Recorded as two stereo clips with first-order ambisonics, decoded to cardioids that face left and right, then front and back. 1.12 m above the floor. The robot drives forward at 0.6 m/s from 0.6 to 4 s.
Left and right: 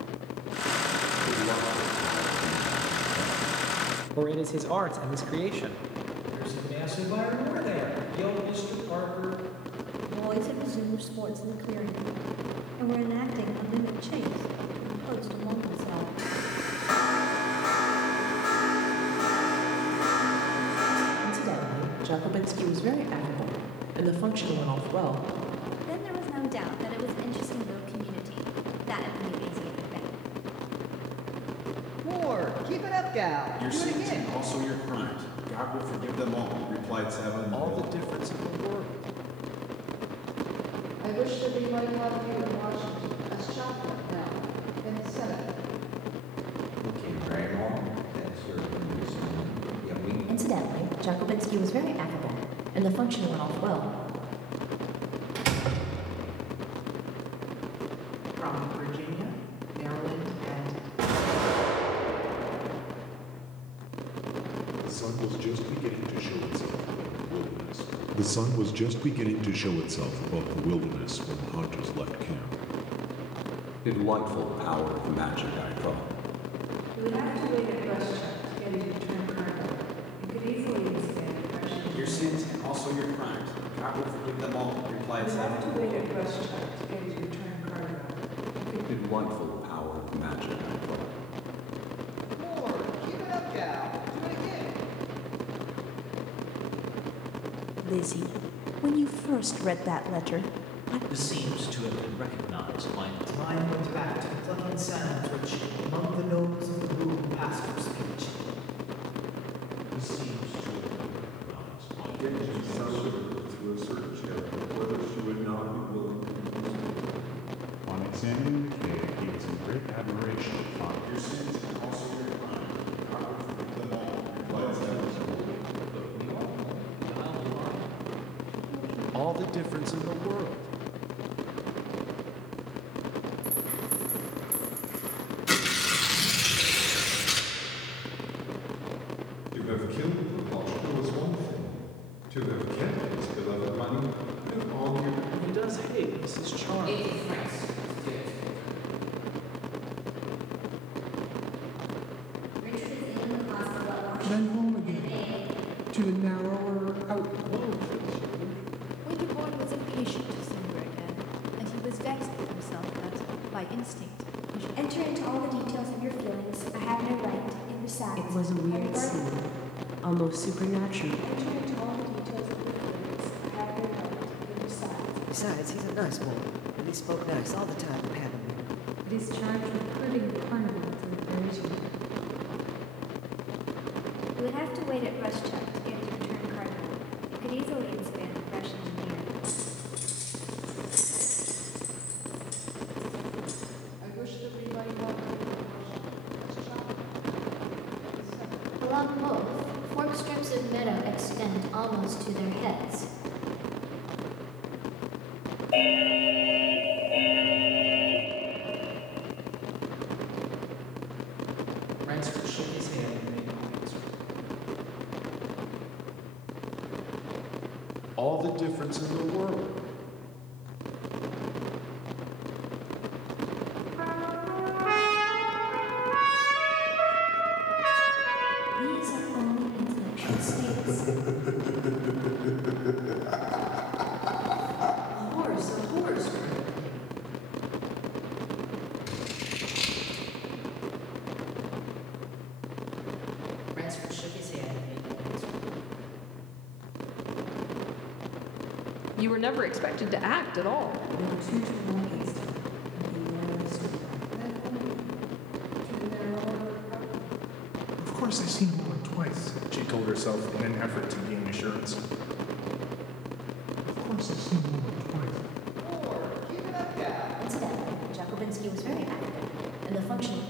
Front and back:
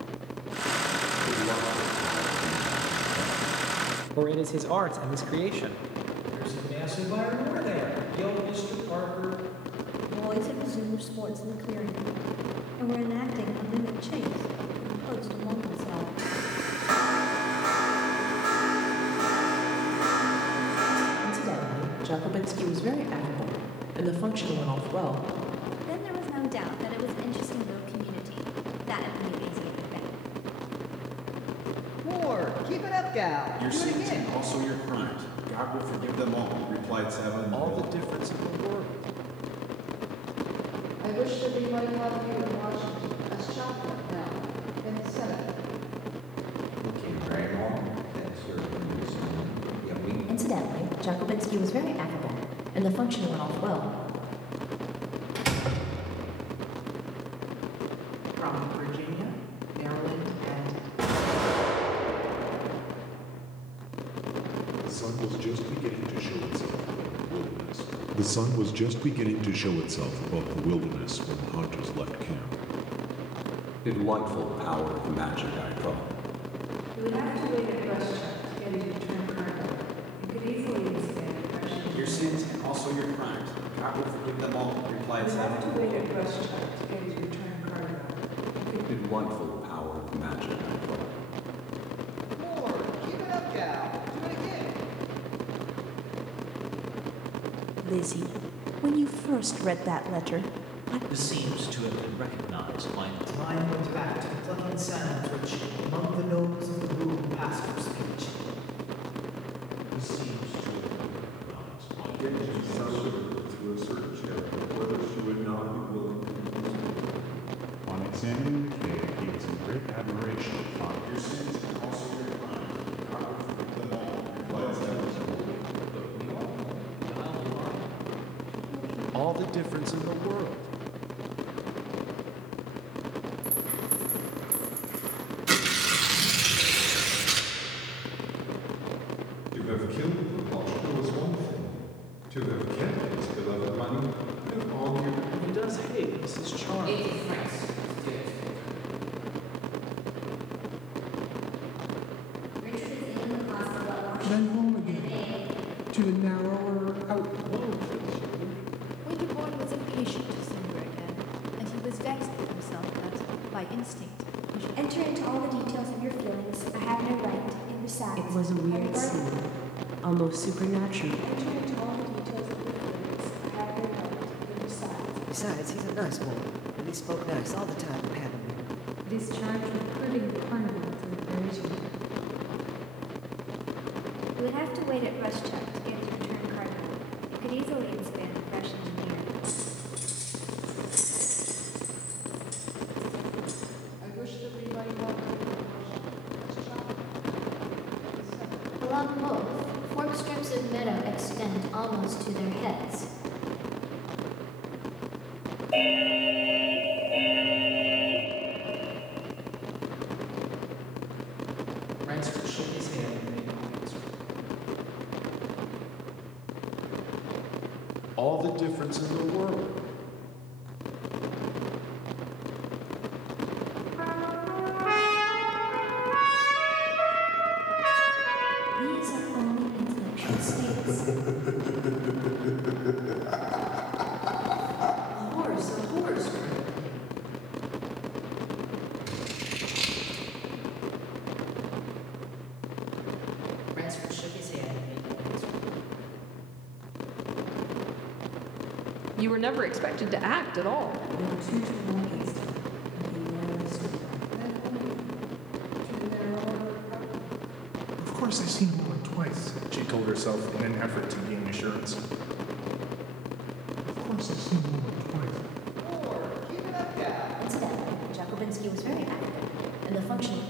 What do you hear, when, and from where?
1.3 s a man speaking: 75° left, 1.7 m; by 3.4 s 115° left, 1.9 m
4.2 s a man speaking: 160° right, 0.6 m
6.3 s a man speaking: 75° left, 5 m
10.1 s a woman speaking: 65° right, 1.5 m
16.2 s a chime: 145° left, 4.5 m
21.2 s a woman speaking: 95° right, 1.3 m
25.9 s a woman speaking: 20° left, 0.9 m
32.0 s a woman speaking: 55° right, 0.5 m
33.6 s a man speaking: 155° left, 2 m
37.5 s a man speaking: 145° left, 0.9 m
41.0 s a woman speaking: 130° right, 1.8 m
46.8 s a man speaking: 130° left, 3.5 m
50.3 s a woman speaking: 70° right, 1.0 m
55.4 s a door slam: 115° right, 0.9 m
58.4 s a woman speaking: straight behind, 2.5 m
61.0 s an explosion: 115° right, 4.5 m
64.8 s a man speaking: 85° left, 2.0 m
68.1 s a man speaking: 160° right, 0.7 m
73.8 s a man speaking: 90° left, 1.4 m
77.0 s a woman speaking: 120° right, 2.5 m
81.9 s a man speaking: 155° left, 3.5 m
85.2 s a woman speaking: 175° left, 3.5 m
88.9 s a man speaking: 70° left, 1.6 m
92.4 s a woman speaking: 150° left, 1.8 m
97.8 s a woman speaking: 125° left, 0.5 m
101.1 s a man speaking: 150° left, 1.5 m
103.3 s a man speaking: 85° left, 3.5 m
109.9 s a man speaking: 85° left, 2.0 m
112.2 s a man speaking: 130° right, 3.5 m
117.9 s a man speaking: 110° left, 0.8 m
121.0 s a man speaking: 120° right, 5.5 m
124.4 s a man speaking: 90° right, 2.5 m
129.1 s a man speaking: 155° right, 0.6 m
133.4 s a rattle: 175° right, 3.5 m
135.5 s tearing paper: 150° left, 0.8 m
139.5 s a man speaking: 100° left, 4.5 m
145.3 s a woman speaking: 70° right, 1.2 m
146.8 s a man speaking: 160° left, 2.5 m
152.6 s a woman speaking: 120° right, 5 m
154.2 s a woman speaking: 5° right, 0.7 m
157.4 s a man speaking: 100° left, 1.4 m
159.1 s a woman speaking: 45° left, 0.9 m
164.8 s a woman speaking: 135° left, 2.0 m
168.2 s a woman speaking: 155° left, 0.7 m
171.2 s a woman speaking: 120° left, 3.5 m
175.3 s a man speaking: 85° left, 0.7 m
179.1 s a woman speaking: 115° right, 1.0 m
184.4 s a woman speaking: 160° left, 1.4 m
189.4 s keys jangling: 90° left, 3.5 m
194.0 s a woman speaking: 120° right, 2.5 m
198.8 s a woman speaking: 80° right, 1.6 m
205.7 s an alarm: 85° left, 0.7 m
212.1 s a man speaking: 105° right, 1.6 m
218.2 s a man speaking: 25° left, 1.2 m
224.0 s a trumpet: 130° right, 2.5 m
228.8 s a woman speaking: 135° left, 1.8 m
230.2 s laughter: 55° left, 1.9 m
235.1 s a woman speaking: 75° left, 4 m
239.1 s scissors: 130° left, 1.8 m
243.7 s a man speaking: straight behind, 3 m
249.2 s a woman speaking: 125° left, 0.6 m
251.1 s a woman speaking: 55° left, 4 m
254.3 s a woman speaking: 165° left, 4.5 m
258.0 s a man speaking: 135° left, 1.2 m
263.9 s a man speaking: 145° right, 0.8 m
265.8 s a woman speaking: 175° right, 4.5 m
267.4 s a woman speaking: 155° right, 2.5 m